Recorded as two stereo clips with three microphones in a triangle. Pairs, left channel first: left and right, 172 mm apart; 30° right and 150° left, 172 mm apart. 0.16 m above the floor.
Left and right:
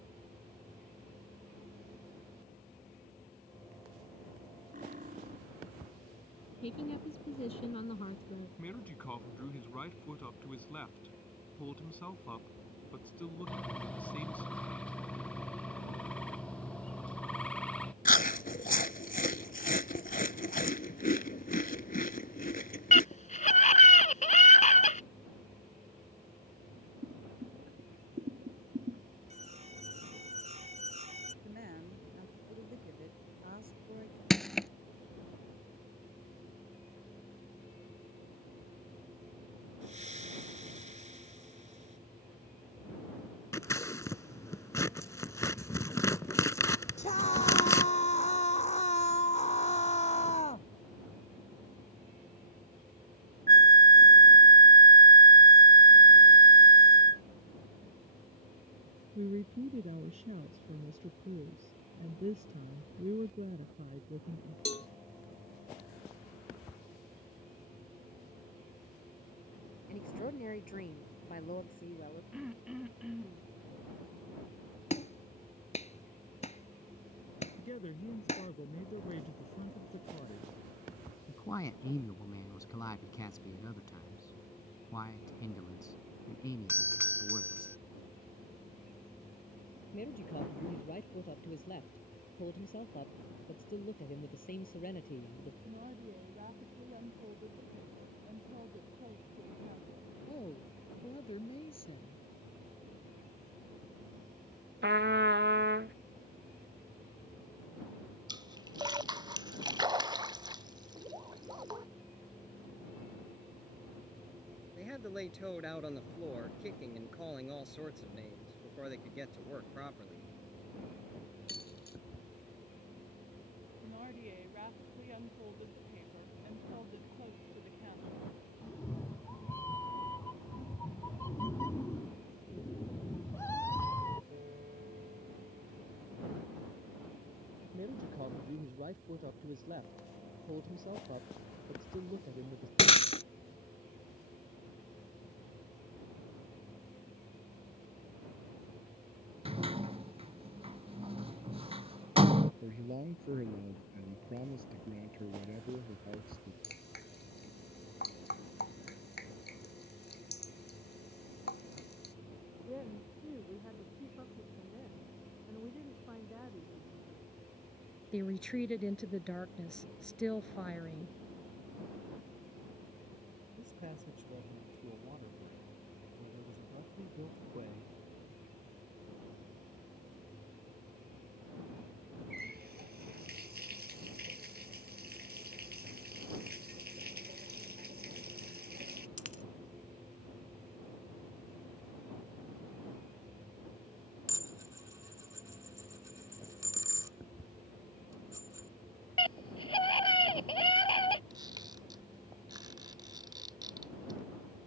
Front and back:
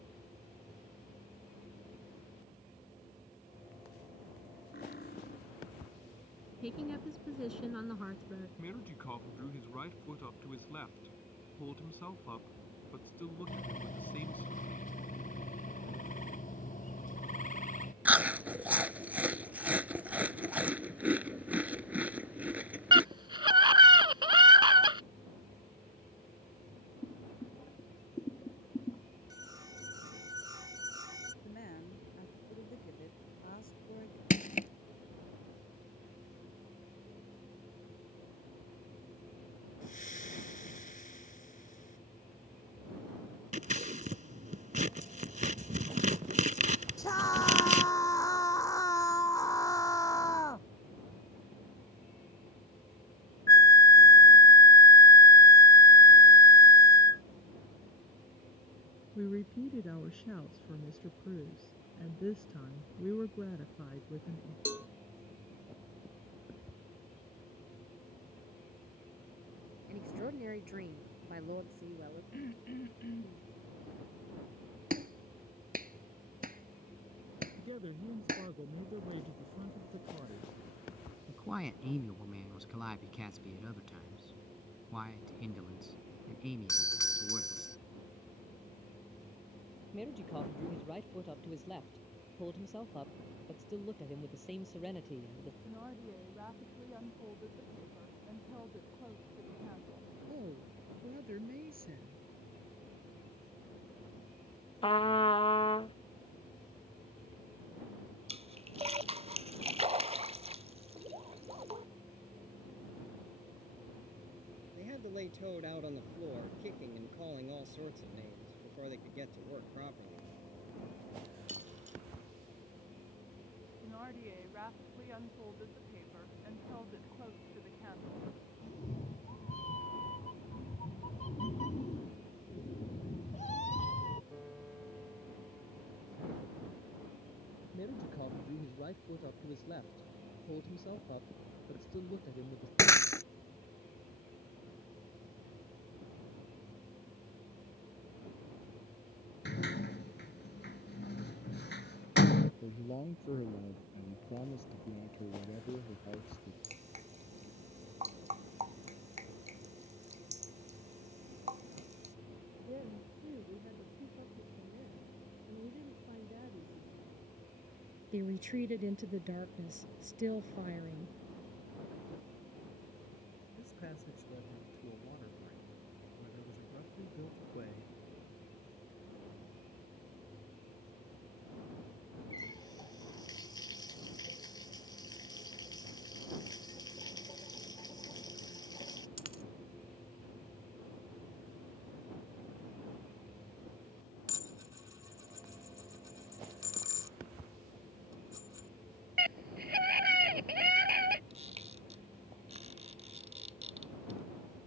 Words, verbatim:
Taking up his position on the hearthrug, Merezhikov drew his right foot up to his left, pulled himself up, but still looking at the same speed. The man, at the foot of the gibbet, asked for a gibbet. We repeated our shouts for Mister Preuss, and this time we were gratified with an equal. An Extraordinary Dream by Lord C. Wellington. Together, he and Spargle made their way to the front of the cottage. The quiet, amiable man was Calliope Catesby at other times. Quiet to indolence, and amiable to worthlessness. Merezhikov drew his right foot up to his left, pulled himself up, but still looked at him with the same serenity and the... Thénardier rapidly unfolded the paper and held it close to the candle. Oh, Brother Mason. They had to lay Toad out on the floor, kicking and calling all sorts of names, before they could get to work properly. Thénardier rapidly unfolded the paper and held it close to the candle. Merezhikov drew his right foot up to his left, pulled himself up, but still looked at him with a... He longed for her love, and he promised to grant her whatever her heart's desire. Then, too, we had to keep up with the men, and we didn't find that easy. They retreated into the darkness, still firing. This passage led him to a water break, where there was a roughly built quay.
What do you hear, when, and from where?
4.7 s cutlery clinking: 50° right
6.6 s a woman speaking: 65° left
8.6 s a man speaking: 25° left
13.5 s a bird: 5° left
18.1 s chewing: 70° left
22.9 s a scream: 100° left
27.0 s boiling: 95° right
29.3 s an alarm: 140° right
31.4 s a woman speaking: 60° right
34.3 s crushing: straight ahead
39.8 s a splash: 50° right
43.5 s scissors: 155° left
47.0 s a scream: 40° left
53.5 s a flute: 100° right
59.1 s a woman speaking: 115° right
64.7 s a cowbell: 80° left
69.9 s a woman speaking: 125° left
72.3 s throat clearing: 5° right
74.9 s a clap: 130° left
77.6 s a man speaking: 110° left
81.3 s a man speaking: 65° left
86.7 s a doorbell: 45° right
89.9 s a man speaking: 60° left
95.6 s a woman speaking: 130° right
100.3 s a woman speaking: 140° left
104.8 s a trumpet: 90° right
108.3 s a splash: 155° right
114.8 s a man speaking: 175° right
121.5 s keys jangling: 105° left
123.8 s a woman speaking: 135° right
128.6 s a cat meowing: 15° left
134.3 s a piano: 120° right
137.7 s a man speaking: 55° right
142.8 s breaking glass: 40° left
149.4 s a sliding door: 35° right
152.6 s a man speaking: 80° right
156.6 s dripping: 105° left
162.6 s a woman speaking: 175° right
168.1 s a woman speaking: 175° left
173.6 s a man speaking: 45° right
182.3 s a running tap: 95° right
189.2 s a dropped coin: 110° left
194.3 s dishes clattering: 150° right
199.2 s a scream: 145° left
201.3 s a camera shutter: 155° right